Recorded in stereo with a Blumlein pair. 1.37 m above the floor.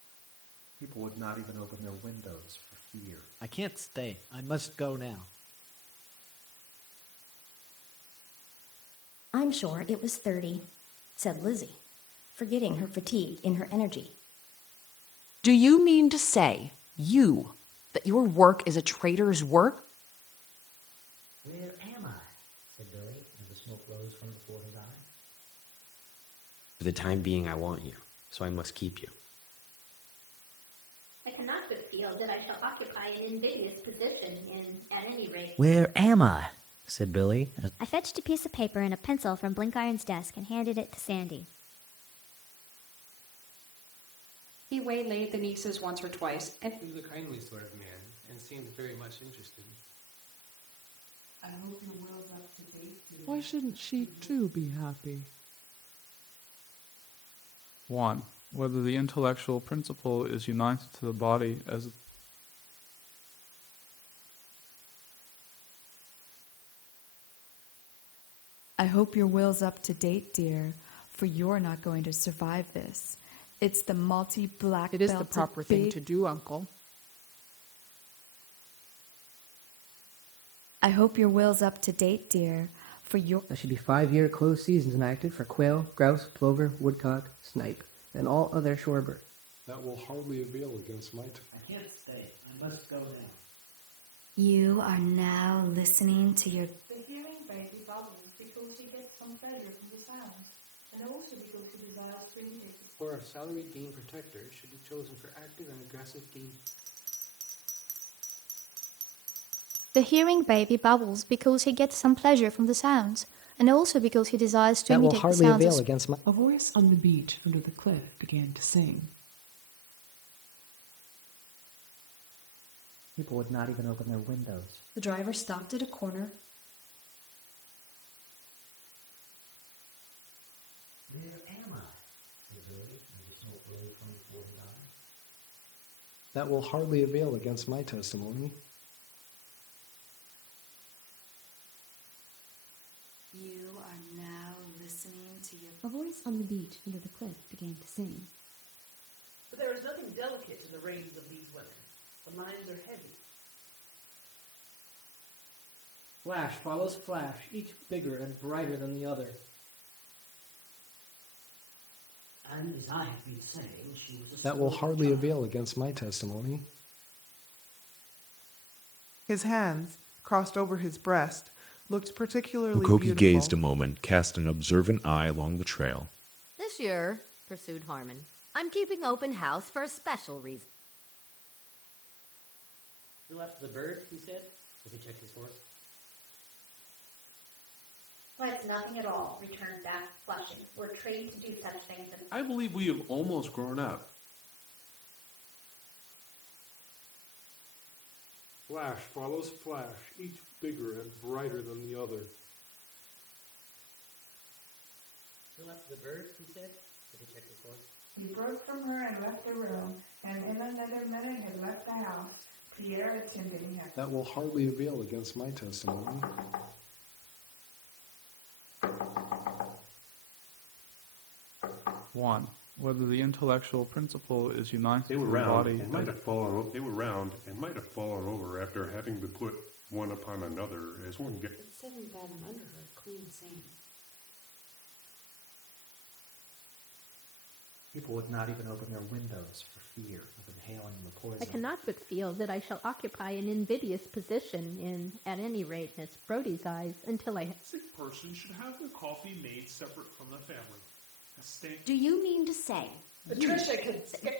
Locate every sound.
0.8 s a man speaking: 45° right, 3 m
3.4 s a man speaking: straight ahead, 1.1 m
9.3 s a woman speaking: 30° left, 1.8 m
15.4 s a woman speaking: 20° left, 0.7 m
21.4 s a man speaking: 50° right, 6 m
26.8 s a man speaking: 30° left, 1.1 m
31.2 s a woman speaking: 65° right, 4.5 m
35.6 s a man speaking: 15° right, 0.5 m
37.8 s a woman speaking: 25° left, 0.5 m
44.7 s a woman speaking: 35° right, 3.5 m
46.8 s a man speaking: 35° right, 4 m
51.4 s a woman speaking: 60° right, 8.5 m
53.3 s a woman speaking: 20° right, 0.7 m
57.9 s a man speaking: 20° left, 0.6 m
62.1 s a whoosh: 65° right, 9 m
68.8 s a woman speaking: 45° left, 0.6 m
74.9 s a woman speaking: 15° right, 0.7 m
80.8 s a woman speaking: 50° right, 0.6 m
83.5 s a man speaking: 35° right, 0.8 m
89.7 s a man speaking: 15° right, 3.5 m
91.5 s a man speaking: 70° right, 3.5 m
94.4 s a woman speaking: 55° right, 1.6 m
96.9 s a woman speaking: 60° right, 5.5 m
103.0 s a man speaking: straight ahead, 5 m
106.7 s a bell: 30° right, 3.5 m
110.0 s a woman speaking: 35° right, 0.5 m
114.9 s a man speaking: 30° left, 0.7 m
116.3 s a woman speaking: 65° right, 1.2 m
123.2 s a man speaking: 50° right, 1.0 m
125.0 s a woman speaking: 10° left, 2.5 m
131.1 s a man speaking: 65° right, 10 m
136.3 s a man speaking: 40° left, 1.7 m
143.3 s a woman speaking: 20° right, 4 m
145.8 s a woman speaking: 20° right, 1.5 m
149.5 s a woman speaking: 55° right, 5.5 m
156.2 s a man speaking: 20° right, 3.5 m
162.4 s a man speaking: 60° right, 4.5 m
164.4 s a man speaking: 5° left, 1.6 m
169.3 s a woman speaking: 5° left, 1.3 m
172.7 s a man speaking: 5° right, 0.5 m
176.6 s a woman speaking: straight ahead, 0.9 m
183.3 s a man speaking: 35° right, 4 m
188.4 s a woman speaking: 55° right, 8 m
192.3 s a man speaking: 15° left, 2.5 m
198.7 s a man speaking: 20° left, 3 m
205.6 s a man speaking: 15° right, 6 m
208.2 s a woman speaking: 65° right, 9 m
214.0 s a man speaking: 35° left, 2 m
215.9 s knocking: 55° left, 2.0 m
222.1 s a man speaking: 55° right, 0.7 m
225.1 s a man speaking: 30° left, 2.5 m
226.7 s a man speaking: 5° left, 3.5 m
231.6 s a woman speaking: straight ahead, 5.5 m
237.9 s a man speaking: 40° right, 4.5 m
241.4 s a woman speaking: 5° right, 0.9 m
247.6 s a man speaking: 45° right, 3 m
251.9 s a woman speaking: 50° left, 1.9 m
253.3 s a woman speaking: 45° right, 6 m